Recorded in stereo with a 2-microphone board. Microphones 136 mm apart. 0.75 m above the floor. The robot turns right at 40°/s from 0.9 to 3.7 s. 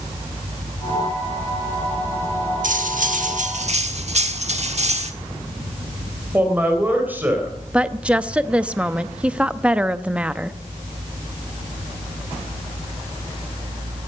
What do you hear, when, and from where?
2.6 s cutlery clinking: 100° right, 1.3 m; by 5.1 s 55° right, 1.3 m
6.3 s a man speaking: 15° right (ahead or behind), 3 m
7.7 s a woman speaking: 10° right (ahead or behind), 0.8 m